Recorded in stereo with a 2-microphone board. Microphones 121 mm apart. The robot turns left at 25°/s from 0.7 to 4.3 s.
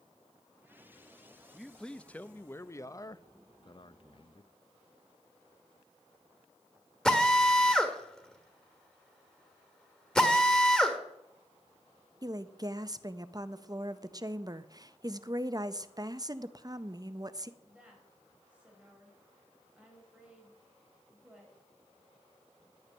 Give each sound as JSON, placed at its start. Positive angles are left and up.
{"t": 1.5, "sound": "a man speaking", "azimuth_deg": 180, "distance_m": 0.5}
{"t": 7.0, "sound": "a drill", "side_deg": 5, "distance_m": 1.5}
{"t": 12.2, "sound": "a woman speaking", "side_deg": -30, "distance_m": 0.7}
{"t": 17.6, "sound": "a woman speaking", "side_deg": -10, "distance_m": 4.5}